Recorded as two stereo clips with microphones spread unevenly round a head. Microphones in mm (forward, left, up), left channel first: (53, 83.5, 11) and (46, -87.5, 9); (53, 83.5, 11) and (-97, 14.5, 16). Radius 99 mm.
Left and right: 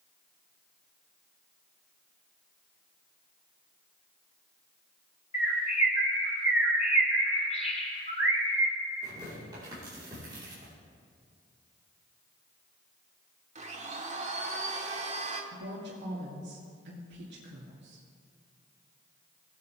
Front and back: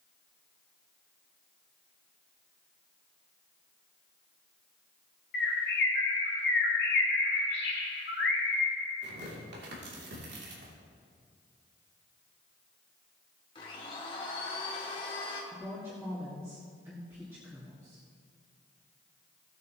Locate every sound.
5.3 s a bird: 35° left, 3.5 m
9.0 s tearing paper: 165° right, 3 m
13.6 s a blender: 45° right, 1.5 m
15.5 s a woman speaking: 80° right, 1.7 m